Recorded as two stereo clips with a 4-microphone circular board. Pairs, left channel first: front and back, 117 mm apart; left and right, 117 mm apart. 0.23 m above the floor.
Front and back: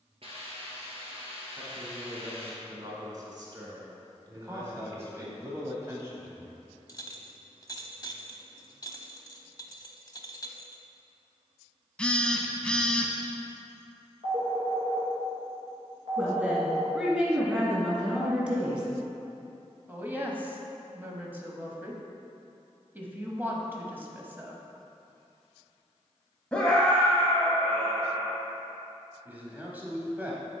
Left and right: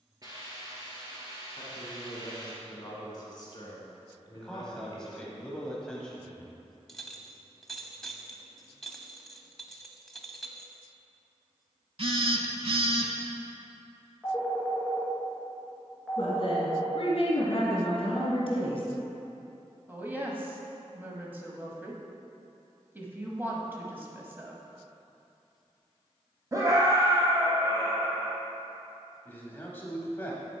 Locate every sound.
0.2 s a hiss: 145° right, 2 m
1.5 s a man speaking: 135° left, 1.8 m
4.3 s a man speaking: 165° left, 1.0 m
6.9 s a clink: 5° left, 0.6 m
12.0 s a phone buzzing: 80° right, 0.6 m
14.2 s a phone ringing: 170° right, 1.7 m
16.2 s a woman speaking: 105° left, 2.0 m
19.9 s a woman speaking: 135° right, 1.0 m
26.5 s a scream: 75° right, 1.2 m
29.2 s a man speaking: 130° left, 1.2 m